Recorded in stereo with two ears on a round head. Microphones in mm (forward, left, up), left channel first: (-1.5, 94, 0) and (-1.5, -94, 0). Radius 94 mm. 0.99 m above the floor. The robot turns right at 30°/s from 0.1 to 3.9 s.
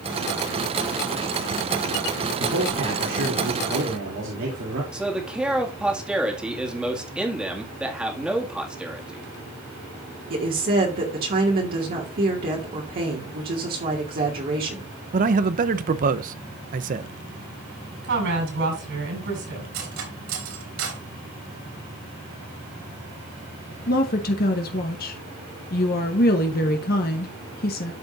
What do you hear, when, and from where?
2.4 s a man speaking: 115° right, 2.5 m; by 4.8 s 70° right, 2.5 m
4.9 s a man speaking: 5° right (ahead or behind), 2 m
10.3 s a woman speaking: 45° right (ahead or behind), 2 m
15.1 s a man speaking: 40° right (ahead or behind), 0.6 m
18.0 s a woman speaking: 60° right (ahead or behind), 5.5 m
19.7 s cutlery clinking: 70° right (ahead or behind), 3.5 m
23.9 s a woman speaking: 45° left (ahead or behind), 1.1 m